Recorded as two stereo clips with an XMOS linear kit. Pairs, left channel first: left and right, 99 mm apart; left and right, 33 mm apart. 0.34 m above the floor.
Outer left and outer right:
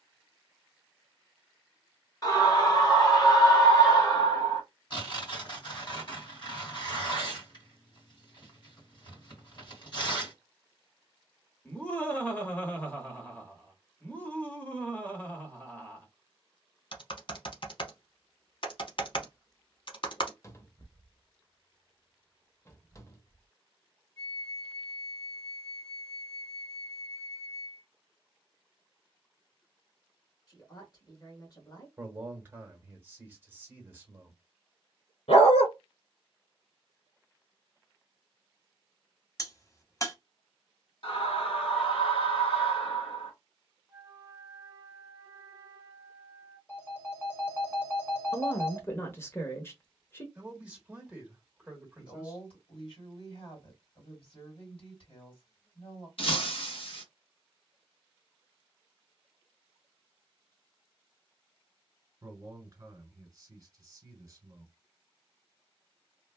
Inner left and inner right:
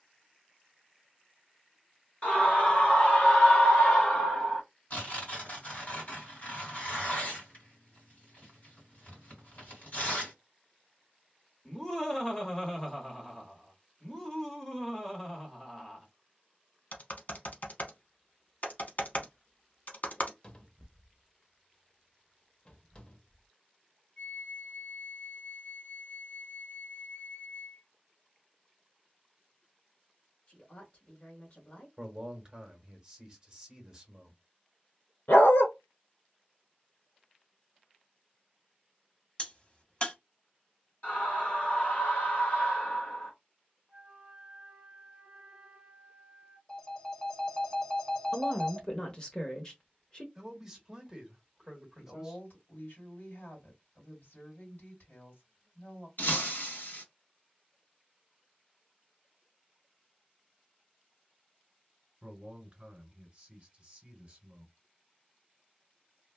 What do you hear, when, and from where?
2.2 s a scream: 35° left (ahead or behind), 1.4 m; by 4.6 s 40° left (ahead or behind), 2.5 m
4.9 s tearing paper: 50° left (ahead or behind), 2.5 m
11.7 s laughter: 15° left (ahead or behind), 1.1 m
16.9 s typing on a keyboard: 55° left (ahead or behind), 0.8 m
20.4 s a cupboard door: 30° left (ahead or behind), 0.6 m
24.2 s a flute: 50° left (ahead or behind), 2.0 m
30.5 s a woman speaking: 40° left (ahead or behind), 1.8 m
32.0 s a man speaking: 20° right (ahead or behind), 1.3 m
35.3 s a dog barking: 75° left (ahead or behind), 1.2 m
39.4 s a crack: 30° left (ahead or behind), 0.8 m
41.0 s a scream: 60° left (ahead or behind), 1.8 m
43.9 s a flute: 20° right (ahead or behind), 0.9 m
46.7 s a phone ringing: 20° left (ahead or behind), 1.0 m
48.3 s a woman speaking: 25° left (ahead or behind), 0.9 m
50.4 s a man speaking: 10° right (ahead or behind), 1.3 m
52.0 s a woman speaking: 60° left (ahead or behind), 2.5 m
56.2 s breaking glass: 65° left (ahead or behind), 1.5 m
62.2 s a man speaking: 35° right (ahead or behind), 1.6 m